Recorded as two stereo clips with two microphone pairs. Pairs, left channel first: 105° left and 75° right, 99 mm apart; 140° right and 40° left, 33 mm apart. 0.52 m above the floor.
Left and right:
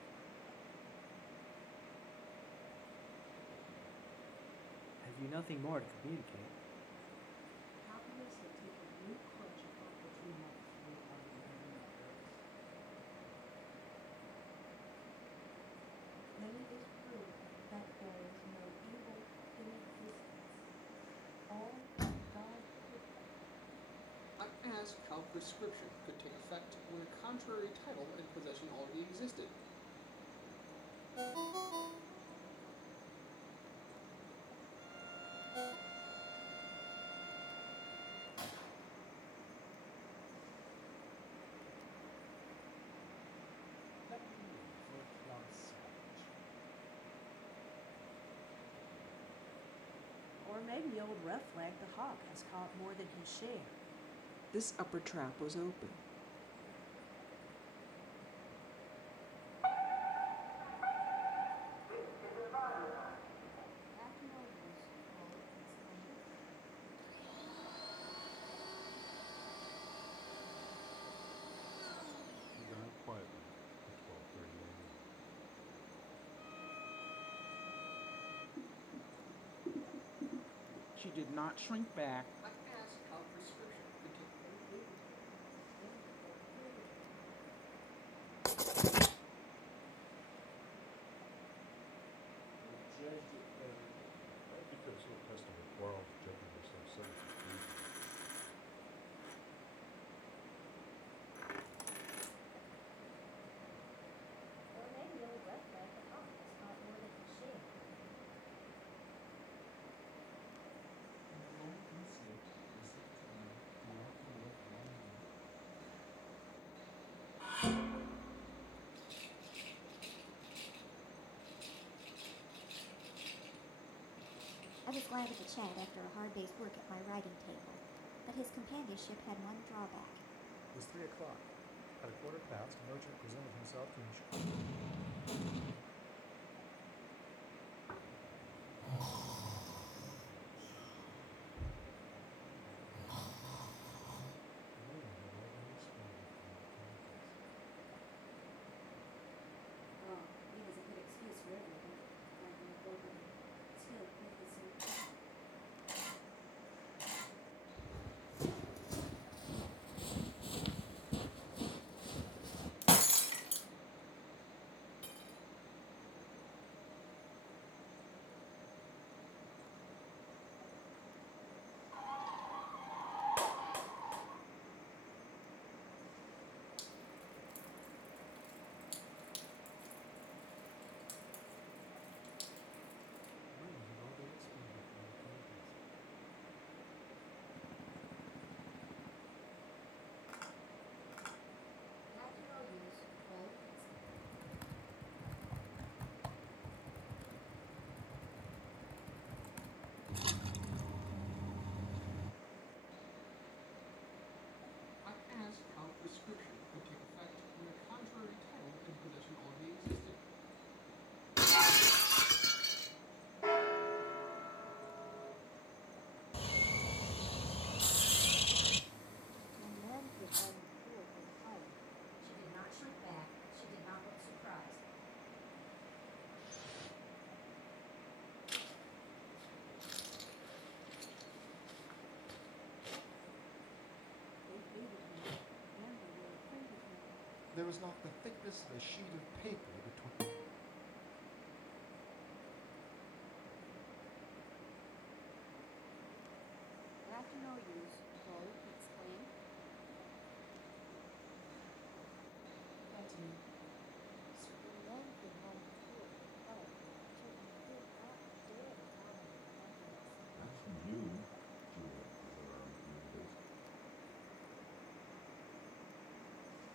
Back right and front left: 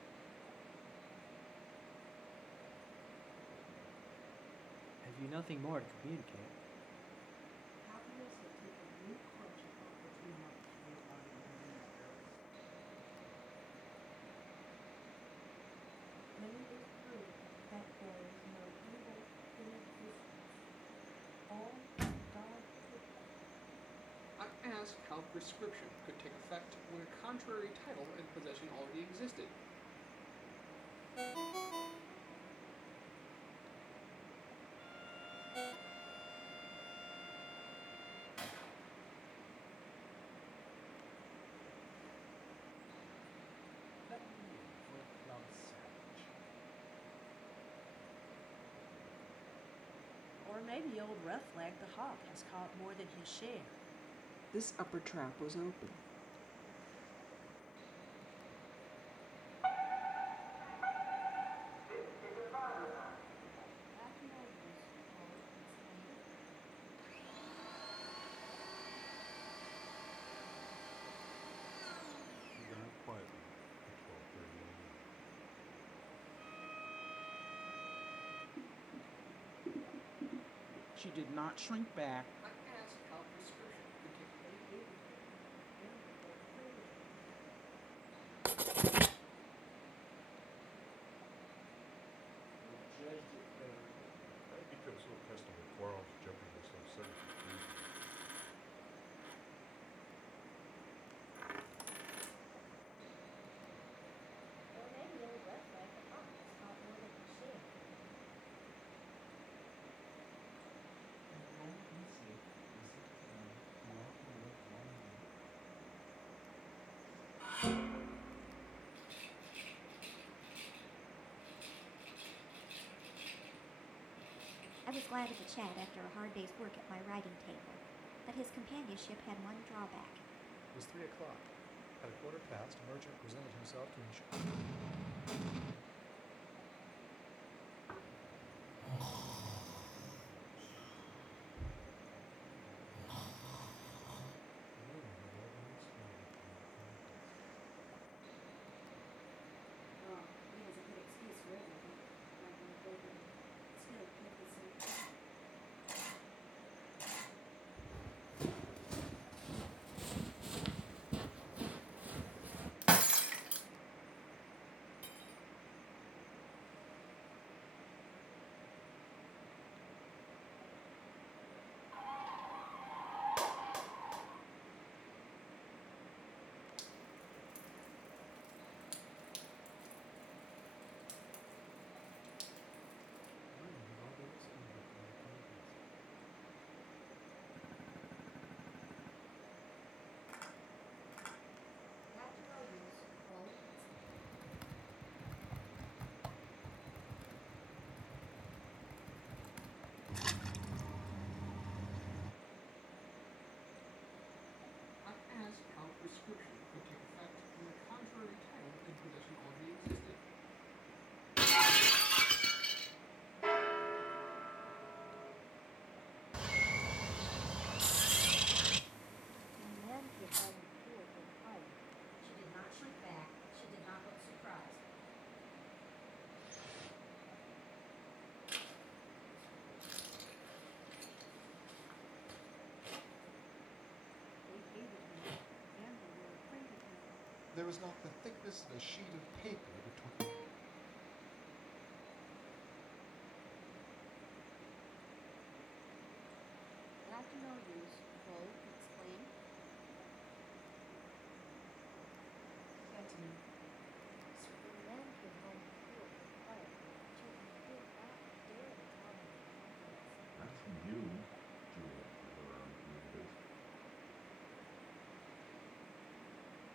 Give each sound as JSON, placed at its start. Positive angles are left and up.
{"t": 5.0, "sound": "a man speaking", "azimuth_deg": 55, "distance_m": 0.7}
{"t": 7.8, "sound": "a woman speaking", "azimuth_deg": 5, "distance_m": 5.0}
{"t": 10.0, "sound": "a man speaking", "azimuth_deg": 160, "distance_m": 3.5}
{"t": 16.4, "sound": "a woman speaking", "azimuth_deg": 10, "distance_m": 4.0}
{"t": 22.0, "sound": "a door slam", "azimuth_deg": 125, "distance_m": 0.6}
{"t": 24.4, "sound": "a man speaking", "azimuth_deg": 85, "distance_m": 1.8}
{"t": 31.2, "sound": "a ringtone", "azimuth_deg": -60, "distance_m": 0.5}
{"t": 34.8, "sound": "a violin", "azimuth_deg": 0, "distance_m": 5.0}
{"t": 38.4, "sound": "a gunshot", "azimuth_deg": 145, "distance_m": 4.0}
{"t": 44.1, "sound": "a man speaking", "azimuth_deg": 155, "distance_m": 2.5}
{"t": 50.4, "sound": "a woman speaking", "azimuth_deg": -25, "distance_m": 1.1}
{"t": 54.5, "sound": "a woman speaking", "azimuth_deg": -160, "distance_m": 0.7}
{"t": 59.6, "sound": "a fire alarm", "azimuth_deg": 160, "distance_m": 7.5}
{"t": 63.9, "sound": "a woman speaking", "azimuth_deg": 5, "distance_m": 3.5}
{"t": 67.0, "sound": "a blender", "azimuth_deg": 150, "distance_m": 1.8}
{"t": 72.6, "sound": "a man speaking", "azimuth_deg": -105, "distance_m": 0.8}
{"t": 76.4, "sound": "a violin", "azimuth_deg": -10, "distance_m": 1.2}
{"t": 78.6, "sound": "boiling", "azimuth_deg": 150, "distance_m": 4.0}
{"t": 81.0, "sound": "a woman speaking", "azimuth_deg": 50, "distance_m": 0.7}
{"t": 82.4, "sound": "a man speaking", "azimuth_deg": 35, "distance_m": 4.0}
{"t": 84.4, "sound": "a woman speaking", "azimuth_deg": 135, "distance_m": 2.0}
{"t": 88.5, "sound": "writing", "azimuth_deg": 40, "distance_m": 0.6}
{"t": 92.6, "sound": "a man speaking", "azimuth_deg": 160, "distance_m": 5.5}
{"t": 94.5, "sound": "a man speaking", "azimuth_deg": 120, "distance_m": 2.0}
{"t": 97.0, "sound": "a dropped coin", "azimuth_deg": 40, "distance_m": 0.8}
{"t": 102.2, "sound": "a pop", "azimuth_deg": 20, "distance_m": 5.0}
{"t": 104.7, "sound": "a woman speaking", "azimuth_deg": 0, "distance_m": 2.0}
{"t": 111.3, "sound": "a man speaking", "azimuth_deg": 85, "distance_m": 3.5}
{"t": 117.4, "sound": "dishes clattering", "azimuth_deg": 180, "distance_m": 3.0}
{"t": 119.0, "sound": "a rattle", "azimuth_deg": 10, "distance_m": 5.0}
{"t": 124.9, "sound": "a woman speaking", "azimuth_deg": 85, "distance_m": 1.0}
{"t": 130.7, "sound": "a man speaking", "azimuth_deg": -25, "distance_m": 1.0}
{"t": 134.3, "sound": "an explosion", "azimuth_deg": 105, "distance_m": 1.4}
{"t": 137.9, "sound": "snoring", "azimuth_deg": 155, "distance_m": 5.5}
{"t": 144.8, "sound": "a man speaking", "azimuth_deg": -175, "distance_m": 5.5}
{"t": 150.0, "sound": "a woman speaking", "azimuth_deg": -175, "distance_m": 6.5}
{"t": 154.8, "sound": "a camera shutter", "azimuth_deg": 180, "distance_m": 4.5}
{"t": 157.8, "sound": "running footsteps", "azimuth_deg": 170, "distance_m": 2.0}
{"t": 162.8, "sound": "breaking glass", "azimuth_deg": 95, "distance_m": 1.6}
{"t": 165.0, "sound": "cutlery clinking", "azimuth_deg": 25, "distance_m": 3.0}
{"t": 171.9, "sound": "a bird", "azimuth_deg": 50, "distance_m": 3.5}
{"t": 173.4, "sound": "a clap", "azimuth_deg": -10, "distance_m": 1.2}
{"t": 176.8, "sound": "dripping", "azimuth_deg": 100, "distance_m": 2.0}
{"t": 183.5, "sound": "a man speaking", "azimuth_deg": -140, "distance_m": 1.5}
{"t": 187.6, "sound": "a gunshot", "azimuth_deg": 70, "distance_m": 0.9}
{"t": 190.3, "sound": "tapping", "azimuth_deg": 180, "distance_m": 5.0}
{"t": 192.1, "sound": "a woman speaking", "azimuth_deg": 170, "distance_m": 6.0}
{"t": 194.0, "sound": "typing on a keyboard", "azimuth_deg": -10, "distance_m": 1.5}
{"t": 200.1, "sound": "a splash", "azimuth_deg": -65, "distance_m": 0.7}
{"t": 205.0, "sound": "a man speaking", "azimuth_deg": 180, "distance_m": 4.5}
{"t": 209.8, "sound": "a thud", "azimuth_deg": 35, "distance_m": 2.0}
{"t": 211.4, "sound": "breaking glass", "azimuth_deg": 165, "distance_m": 1.3}
{"t": 213.4, "sound": "a bell", "azimuth_deg": 150, "distance_m": 1.9}
{"t": 216.3, "sound": "a bird", "azimuth_deg": 95, "distance_m": 0.7}
{"t": 217.8, "sound": "a hiss", "azimuth_deg": 140, "distance_m": 4.0}
{"t": 219.6, "sound": "a woman speaking", "azimuth_deg": 60, "distance_m": 1.6}
{"t": 222.2, "sound": "a woman speaking", "azimuth_deg": 150, "distance_m": 5.5}
{"t": 226.4, "sound": "dripping", "azimuth_deg": 20, "distance_m": 4.5}
{"t": 228.5, "sound": "a zipper", "azimuth_deg": 20, "distance_m": 2.0}
{"t": 234.5, "sound": "a woman speaking", "azimuth_deg": -95, "distance_m": 0.8}
{"t": 237.5, "sound": "a man speaking", "azimuth_deg": -10, "distance_m": 1.4}
{"t": 240.2, "sound": "a guitar", "azimuth_deg": -5, "distance_m": 0.6}
{"t": 247.1, "sound": "a woman speaking", "azimuth_deg": 45, "distance_m": 1.3}
{"t": 252.9, "sound": "a woman speaking", "azimuth_deg": 150, "distance_m": 6.0}
{"t": 254.6, "sound": "a woman speaking", "azimuth_deg": 150, "distance_m": 2.0}
{"t": 260.4, "sound": "a man speaking", "azimuth_deg": 100, "distance_m": 3.0}